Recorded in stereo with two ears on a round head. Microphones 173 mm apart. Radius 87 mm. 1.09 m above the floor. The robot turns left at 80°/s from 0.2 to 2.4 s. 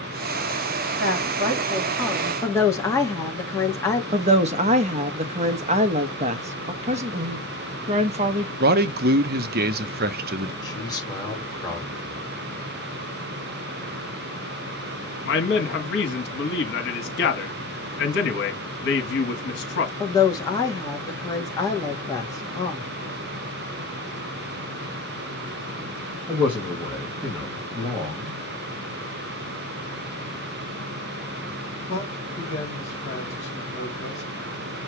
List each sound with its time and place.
1.0 s a woman speaking: 95° right, 2.5 m; by 2.3 s 155° left, 2.5 m
2.4 s a woman speaking: 15° left (ahead or behind), 1.8 m
4.1 s a woman speaking: 35° right (ahead or behind), 0.9 m
6.8 s a woman speaking: 35° right (ahead or behind), 0.9 m
8.6 s a man speaking: 55° right (ahead or behind), 0.6 m
10.6 s a man speaking: 20° left (ahead or behind), 4.5 m
15.2 s a man speaking: 60° left (ahead or behind), 2.0 m
20.0 s a woman speaking: 20° left (ahead or behind), 1.5 m
26.3 s a man speaking: 10° right (ahead or behind), 2 m
31.9 s a man speaking: 40° left (ahead or behind), 3 m